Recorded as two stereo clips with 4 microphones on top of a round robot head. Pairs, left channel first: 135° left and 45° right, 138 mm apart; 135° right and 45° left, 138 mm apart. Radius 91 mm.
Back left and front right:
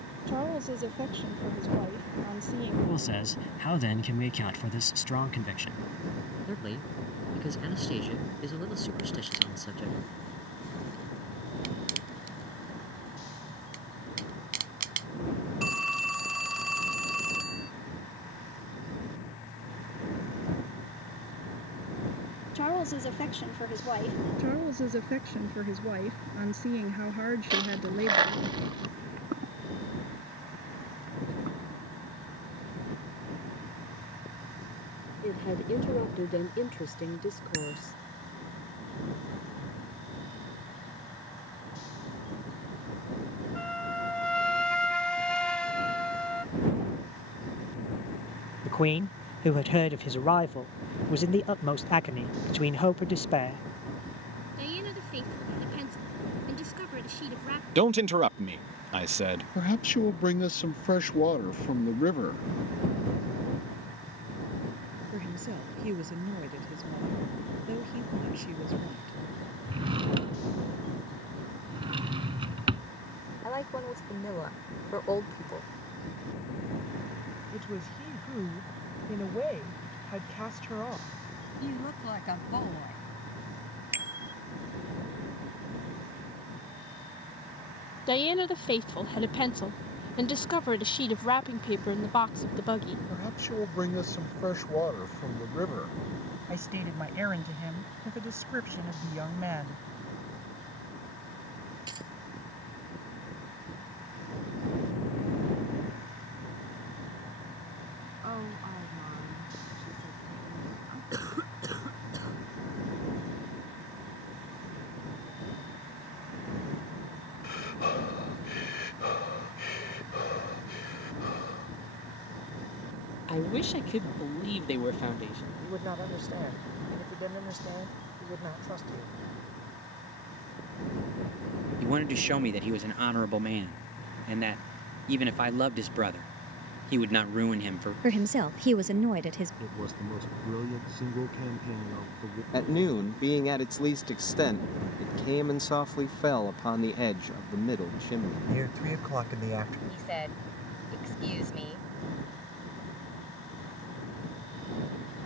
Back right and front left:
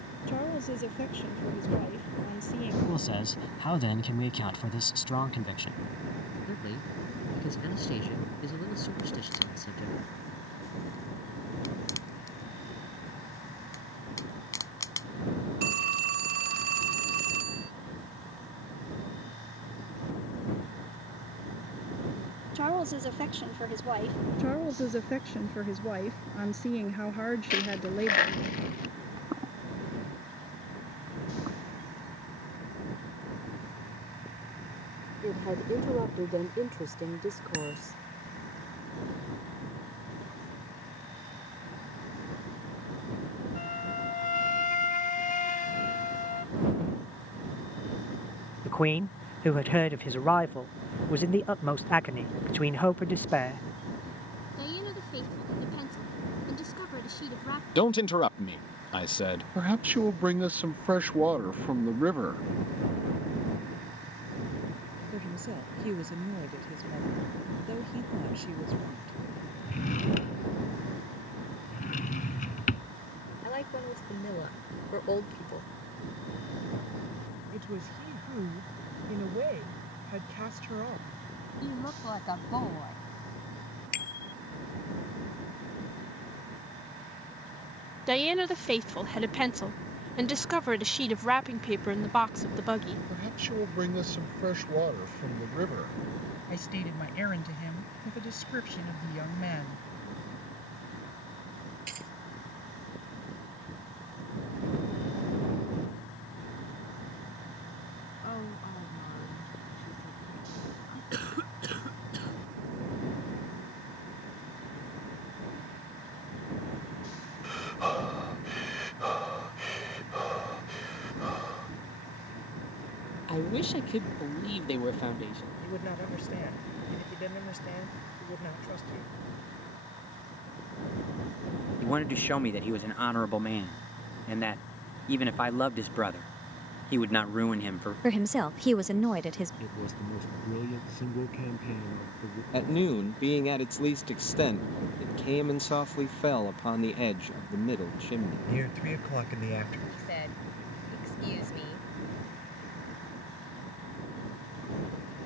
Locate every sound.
0.3 s a woman speaking: 105° right
2.9 s a man speaking: 165° left
6.5 s a man speaking: 135° right
9.0 s a pop: 65° right
15.6 s a phone ringing: 45° left
22.6 s a woman speaking: 90° left
24.4 s a woman speaking: 50° right
27.5 s a dropped coin: 105° right
29.0 s footsteps: 20° right
35.2 s a woman speaking: 115° left
37.5 s a bicycle bell: 40° right
43.5 s a flute: 140° right
48.6 s a man speaking: 150° left
54.6 s a woman speaking: 70° right
57.8 s a man speaking: 85° right
59.5 s a man speaking: 120° left
65.1 s a woman speaking: 10° right
69.7 s a drawer: 100° right
73.4 s a woman speaking: 155° right
77.5 s a woman speaking: 50° left
81.6 s a woman speaking: 160° left
83.9 s a bicycle bell: 120° right
88.1 s a woman speaking: 130° left
93.1 s a man speaking: 65° left
96.5 s a woman speaking: 115° right
101.9 s keys jangling: 15° left
108.2 s a woman speaking: 95° right
111.1 s a cough: 25° left
117.4 s breathing: 135° left
123.3 s a man speaking: 175° left
125.6 s a man speaking: 105° right
131.8 s a man speaking: 60° right
138.0 s a woman speaking: 45° right
139.6 s a man speaking: 100° right
142.5 s a man speaking: 175° right
148.5 s a man speaking: 110° right
149.9 s a woman speaking: 140° right